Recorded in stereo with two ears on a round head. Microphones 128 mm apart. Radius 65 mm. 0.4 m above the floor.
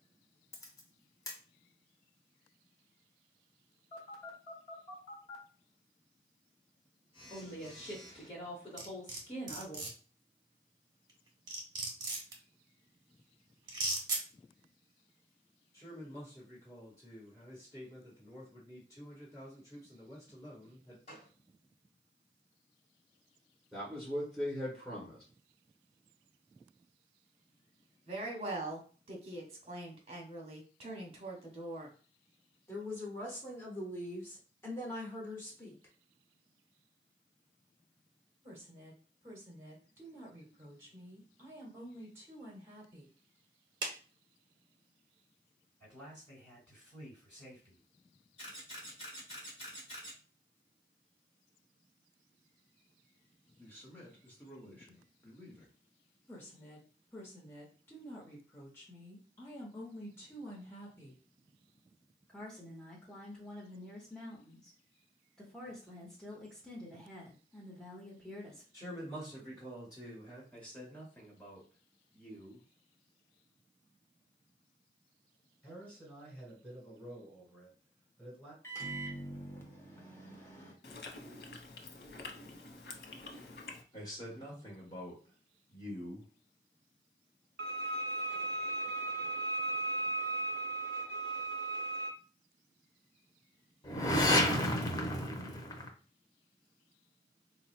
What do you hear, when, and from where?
0.5 s a camera shutter: 25° left (ahead or behind), 0.7 m
3.9 s a phone buzzing: 40° left (ahead or behind), 1.6 m
7.3 s a woman speaking: 30° left (ahead or behind), 1.0 m
8.8 s cutlery clinking: 30° right (ahead or behind), 0.9 m
15.7 s a man speaking: 20° left (ahead or behind), 1.4 m
21.1 s a gunshot: 50° left (ahead or behind), 1.8 m
23.7 s a man speaking: centre (ahead or behind), 1.7 m
28.1 s a woman speaking: 40° right (ahead or behind), 1.0 m
32.7 s a woman speaking: 20° left (ahead or behind), 1.1 m
38.4 s a woman speaking: 20° right (ahead or behind), 1.4 m
43.8 s a clap: 30° right (ahead or behind), 0.7 m
45.8 s a man speaking: 15° left (ahead or behind), 1.8 m
48.4 s a camera shutter: 40° left (ahead or behind), 1.7 m
53.6 s a man speaking: 10° left (ahead or behind), 1.0 m
56.3 s a woman speaking: 15° left (ahead or behind), 0.9 m
62.3 s a woman speaking: 5° left (ahead or behind), 0.8 m
68.7 s a man speaking: 25° left (ahead or behind), 1.4 m
70.5 s a man speaking: 10° left (ahead or behind), 1.1 m
75.6 s a man speaking: 10° left (ahead or behind), 1.8 m
78.6 s a microwave: 15° left (ahead or behind), 0.6 m
80.8 s chewing: 75° left (ahead or behind), 0.5 m
83.9 s a man speaking: 30° left (ahead or behind), 1.3 m
87.6 s a violin: 70° right (ahead or behind), 0.6 m
93.8 s a whoosh: 25° left (ahead or behind), 0.5 m